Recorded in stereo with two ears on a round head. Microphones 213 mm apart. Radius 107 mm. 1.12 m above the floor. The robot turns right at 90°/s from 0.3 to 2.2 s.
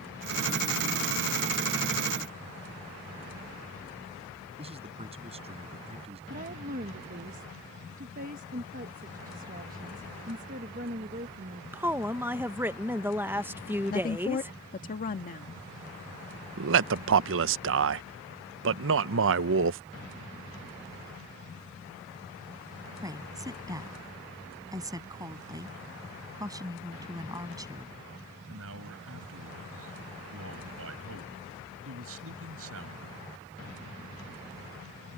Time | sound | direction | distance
4.6 | a man speaking | 25° right (ahead or behind) | ?
6.3 | a woman speaking | 35° right (ahead or behind) | ?
11.7 | a woman speaking | 10° right (ahead or behind) | ?
13.9 | a woman speaking | 35° left (ahead or behind) | ?
16.6 | a man speaking | 55° right (ahead or behind) | ?
23.0 | a woman speaking | 15° right (ahead or behind) | ?
28.5 | a man speaking | 65° right (ahead or behind) | ?